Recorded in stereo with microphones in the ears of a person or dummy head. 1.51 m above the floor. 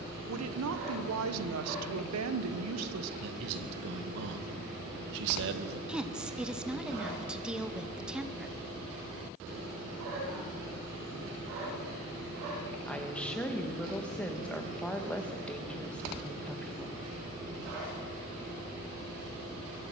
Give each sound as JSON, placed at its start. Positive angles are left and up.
{"t": 0.3, "sound": "a woman speaking", "side_deg": -90, "distance_m": 1.0}
{"t": 3.2, "sound": "a man speaking", "side_deg": -65, "distance_m": 1.3}
{"t": 5.9, "sound": "a woman speaking", "side_deg": -5, "distance_m": 0.7}
{"t": 12.9, "sound": "a woman speaking", "side_deg": 5, "distance_m": 1.4}